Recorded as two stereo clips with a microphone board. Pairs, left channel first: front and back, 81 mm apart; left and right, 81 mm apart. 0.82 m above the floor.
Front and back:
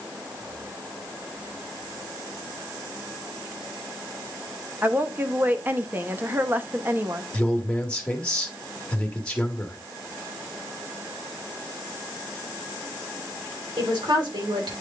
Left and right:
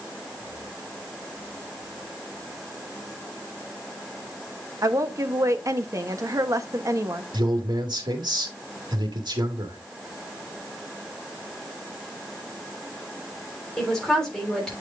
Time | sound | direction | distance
4.8 | a woman speaking | 125° right | 0.8 m
7.3 | a man speaking | 75° right | 1.7 m
13.8 | a woman speaking | 175° left | 3.5 m